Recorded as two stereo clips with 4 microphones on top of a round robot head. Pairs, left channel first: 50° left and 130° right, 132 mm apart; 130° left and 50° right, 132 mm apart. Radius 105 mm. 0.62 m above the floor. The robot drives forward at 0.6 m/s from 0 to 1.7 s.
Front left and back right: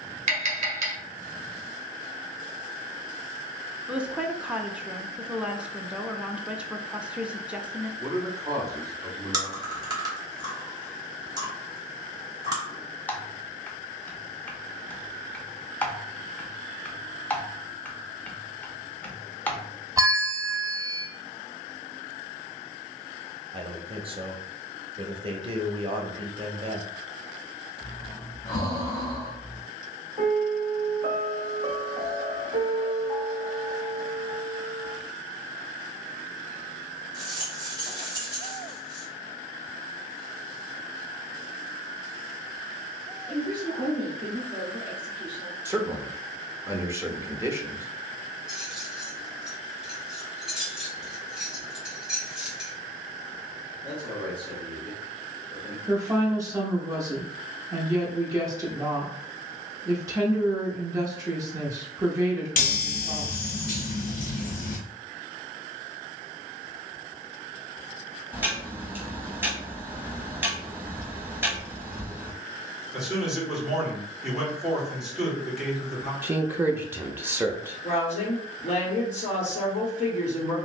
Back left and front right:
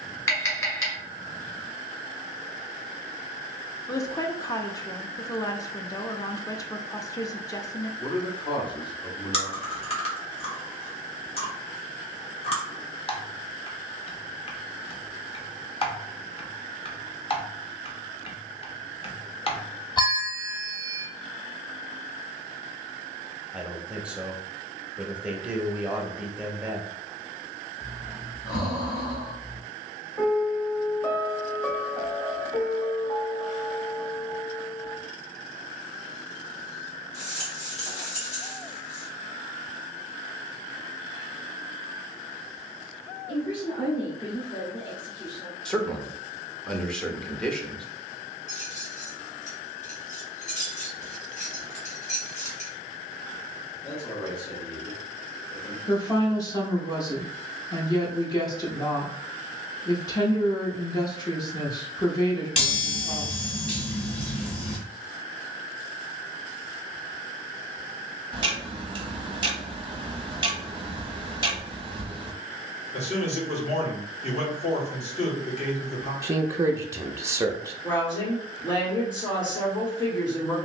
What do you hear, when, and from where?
0.3 s tapping: 160° right, 1.4 m; by 0.9 s 165° right, 1.8 m
3.9 s a woman speaking: 160° left, 0.6 m
8.0 s a man speaking: 175° left, 1.1 m
9.3 s chewing: 170° left, 1.5 m
13.1 s typing on a keyboard: 125° left, 0.8 m
20.0 s a bell: 175° left, 0.8 m
23.5 s a man speaking: 130° right, 0.8 m
27.8 s breathing: 115° left, 1.0 m
30.2 s a piano: 165° right, 1.1 m
37.1 s a rattle: 170° left, 1.9 m
43.3 s a woman speaking: straight behind, 1.3 m
45.6 s a man speaking: 155° right, 0.8 m
48.5 s keys jangling: 145° left, 1.3 m
53.8 s a man speaking: 125° left, 1.4 m
55.9 s a woman speaking: 175° left, 0.8 m
62.6 s a chime: 80° left, 0.9 m
68.3 s ticking: 65° right, 0.8 m
72.9 s a man speaking: 145° left, 1.9 m
76.2 s a man speaking: 80° right, 0.5 m
77.8 s a woman speaking: 75° left, 1.6 m